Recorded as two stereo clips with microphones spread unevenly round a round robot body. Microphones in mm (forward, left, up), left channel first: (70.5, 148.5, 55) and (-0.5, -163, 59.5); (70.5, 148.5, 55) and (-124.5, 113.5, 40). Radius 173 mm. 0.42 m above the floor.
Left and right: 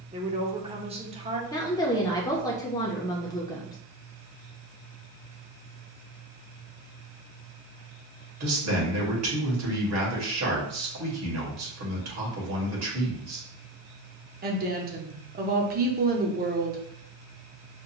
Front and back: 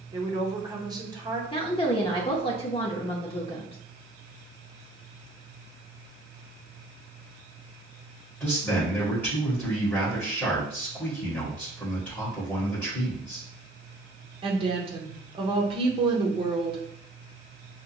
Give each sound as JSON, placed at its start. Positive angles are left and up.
{"t": 0.1, "sound": "a woman speaking", "azimuth_deg": -150, "distance_m": 0.8}
{"t": 1.5, "sound": "a woman speaking", "azimuth_deg": 20, "distance_m": 0.8}
{"t": 8.4, "sound": "a man speaking", "azimuth_deg": -75, "distance_m": 1.9}
{"t": 14.4, "sound": "a woman speaking", "azimuth_deg": -140, "distance_m": 0.9}